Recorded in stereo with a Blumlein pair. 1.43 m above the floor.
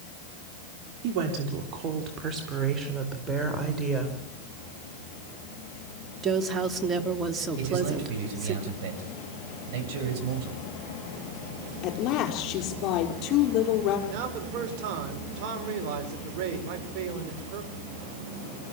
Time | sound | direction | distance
1.0 | a woman speaking | 45° right | 3 m
6.2 | a woman speaking | 20° right | 2.5 m
7.5 | a man speaking | 45° right | 7 m
11.8 | a woman speaking | 35° left | 5 m
14.1 | a man speaking | 45° right | 5.5 m